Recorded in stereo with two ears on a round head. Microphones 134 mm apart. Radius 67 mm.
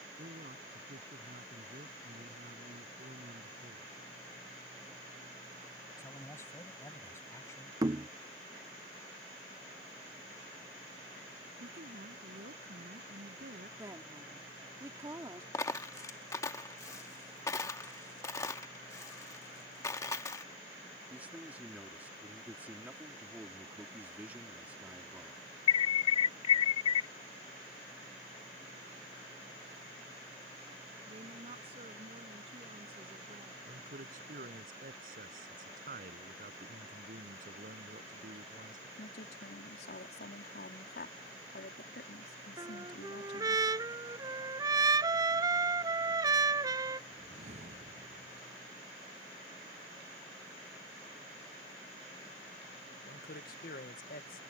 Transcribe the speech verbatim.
Eu acho que ter formato de vez quando ele foi um depois. Someone else further evidence actually. You can have a real camera and do it that way. Because these things he noticed, but he could see nothing to hold Mukoki's vision in the sky above. They may not serve more than two ounces of blood. One could experience excess at a time without the inconvenience of learning what to do with one's. Moji turned and saw that someone had in fact parted the curtains and seemed to be watching him. Could experience X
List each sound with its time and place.
0.2 s a man speaking: 50° right (ahead or behind)
6.0 s a man speaking: 20° left (ahead or behind)
7.8 s knocking: 25° right (ahead or behind)
11.6 s a woman speaking: 65° right (ahead or behind)
13.8 s a woman speaking: 20° right (ahead or behind)
15.5 s a dropped coin: 20° left (ahead or behind)
21.1 s a man speaking: 10° right (ahead or behind)
25.7 s an alarm: 40° left (ahead or behind)
31.1 s a woman speaking: 40° right (ahead or behind)
33.6 s a man speaking: 60° right (ahead or behind)
39.0 s a woman speaking: 75° left (ahead or behind)
42.6 s a trumpet: 25° right (ahead or behind)
47.1 s a whoosh: 50° right (ahead or behind)
53.0 s a man speaking: 60° left (ahead or behind)